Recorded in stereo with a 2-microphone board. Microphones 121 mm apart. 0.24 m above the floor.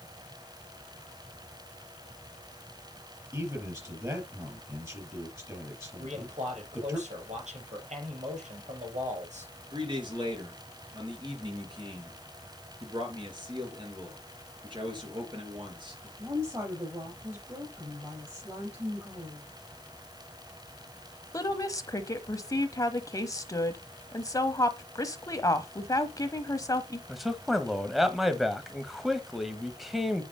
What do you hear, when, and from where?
3.3 s a man speaking: 30° right (ahead or behind), 5 m
6.0 s a man speaking: 80° right, 5 m
9.7 s a man speaking: 40° right (ahead or behind), 4 m
16.2 s a woman speaking: 30° right (ahead or behind), 5 m
21.3 s a woman speaking: 30° left (ahead or behind), 1.2 m
27.1 s a man speaking: centre (ahead or behind), 1.2 m